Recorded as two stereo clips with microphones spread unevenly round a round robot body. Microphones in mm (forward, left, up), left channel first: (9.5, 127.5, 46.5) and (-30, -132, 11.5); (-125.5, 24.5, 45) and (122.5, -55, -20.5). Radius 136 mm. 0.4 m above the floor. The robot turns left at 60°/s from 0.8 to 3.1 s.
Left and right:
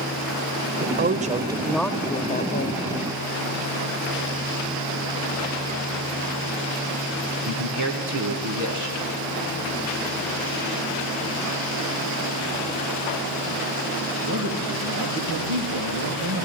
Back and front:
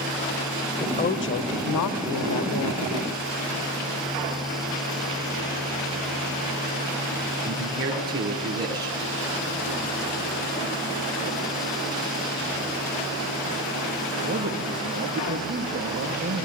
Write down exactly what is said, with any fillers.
Ocho did not feel that way. You can hear it too if you wish. What is it?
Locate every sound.
0.8 s a woman speaking: 125° right, 1.4 m; by 2.9 s 115° left, 1.4 m
7.5 s a man speaking: 90° right, 5.5 m
14.2 s a man speaking: 80° right, 6.5 m